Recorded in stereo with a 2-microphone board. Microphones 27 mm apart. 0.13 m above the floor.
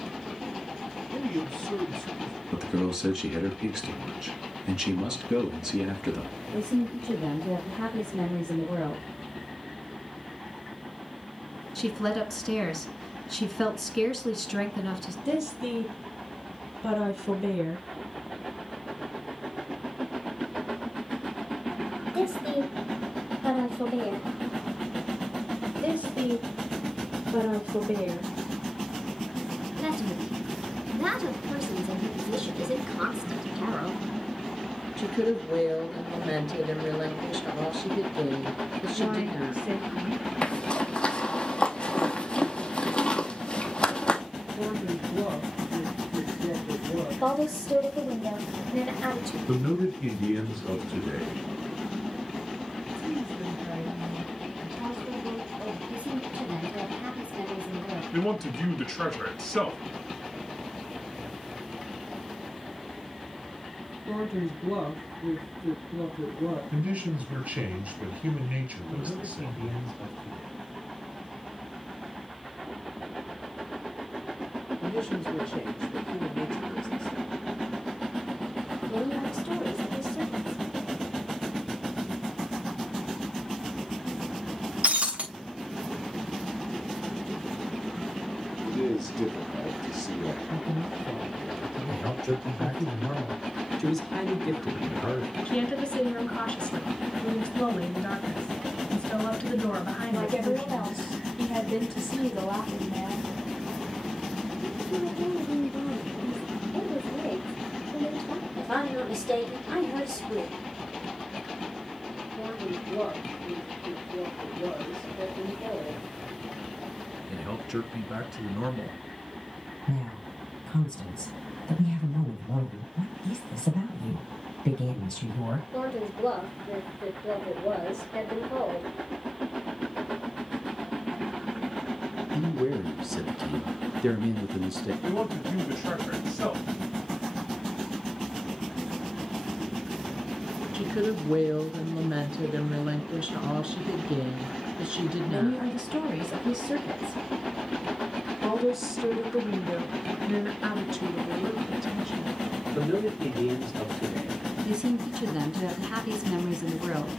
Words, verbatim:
But the girl said she had her pigs too much, and she must go and see after them. They seemed each of them to have the happiest memories in the world. She fled upstairs. She felt scarcely strength enough to... This the... but I forbear. This the... but I forbear. This the... but I forbear. Letterman. That of persons in her position is in constant peril. She could have wailed and lamented and relinquished all she could gain, but she did not. Father stood at the window in an attitude. The noted Indians of today. They want to view the treasure itself. Thornton's bluff, if it bluff it what? Conditions were changed, but human nature was the same. Conditions were changed, but human nature was the same. Well, you have stories of your servants. It is difficult to see that. Help jerking back to normal. She was highly gifted in art. She entered the sitting room cautiously, moving slowly in the darkness, and stole up to the door behind her. Like everyone else, he had been to see the laughing man. If I'm not mistaken, I heard a squeak. What it helped jerk me back to the normal. Now, Constance, that we have a moment alone. What is this about you? Began Mister York. Thornton's bluff, if the bluff it was, had been called. Beware, said the king. There are men within the state. We want to view the treasure itself. She could have wailed and lamented and relinquished all she could gain, but she did not. Many are the stories of his servants. Aldous stood at the window in an attitude of alert attention. The noted Indians of today. They seemed each of them to have the happiest memories in the world.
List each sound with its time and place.
1.1 s a man speaking: 5° right (ahead or behind), 6 m
2.5 s a man speaking: 20° right (ahead or behind), 2 m
6.5 s a woman speaking: 15° left (ahead or behind), 3.5 m
11.8 s a woman speaking: 5° left (ahead or behind), 1.5 m
15.2 s a woman speaking: 20° right (ahead or behind), 4 m
22.1 s a woman speaking: 20° right (ahead or behind), 4 m
25.8 s a woman speaking: 50° right (ahead or behind), 3 m
29.8 s a woman speaking: 25° right (ahead or behind), 1.3 m
35.0 s a woman speaking: centre (ahead or behind), 2 m
39.0 s a woman speaking: 50° right (ahead or behind), 2.5 m
40.4 s a zipper: 45° left (ahead or behind), 0.8 m
44.6 s a woman speaking: 5° right (ahead or behind), 3 m
47.2 s a woman speaking: 5° left (ahead or behind), 3.5 m
49.5 s a man speaking: 10° right (ahead or behind), 1.6 m
53.0 s a woman speaking: 30° right (ahead or behind), 2.5 m
55.9 s a woman speaking: 50° right (ahead or behind), 3 m
58.1 s a man speaking: 5° left (ahead or behind), 1.4 m
64.1 s a woman speaking: 20° right (ahead or behind), 4 m
66.7 s a man speaking: 55° right (ahead or behind), 2.5 m
68.9 s a man speaking: 5° right (ahead or behind), 6.5 m
74.8 s a man speaking: centre (ahead or behind), 5 m
78.9 s a woman speaking: 10° left (ahead or behind), 5.5 m
84.8 s breaking glass: 45° right (ahead or behind), 1.6 m
88.7 s a man speaking: 5° left (ahead or behind), 3 m
90.5 s a man speaking: 40° right (ahead or behind), 1.7 m
91.9 s a man speaking: 5° right (ahead or behind), 6 m
93.8 s a man speaking: 15° left (ahead or behind), 2.5 m
95.5 s a woman speaking: 40° left (ahead or behind), 1.8 m
100.1 s a woman speaking: centre (ahead or behind), 3.5 m
104.6 s a woman speaking: 25° left (ahead or behind), 4.5 m
108.5 s a woman speaking: 5° left (ahead or behind), 5.5 m
112.4 s a woman speaking: 5° left (ahead or behind), 4 m
117.3 s a man speaking: 15° right (ahead or behind), 1.1 m
119.9 s a woman speaking: 20° left (ahead or behind), 6 m
125.7 s a woman speaking: 20° left (ahead or behind), 3.5 m
132.3 s a man speaking: 10° right (ahead or behind), 1.3 m
135.0 s a man speaking: centre (ahead or behind), 5 m
140.7 s a woman speaking: 40° right (ahead or behind), 1.4 m
145.3 s a woman speaking: 15° right (ahead or behind), 4.5 m
148.4 s a woman speaking: 15° right (ahead or behind), 1.6 m
152.7 s a man speaking: 5° left (ahead or behind), 6 m
154.7 s a woman speaking: 30° right (ahead or behind), 1.3 m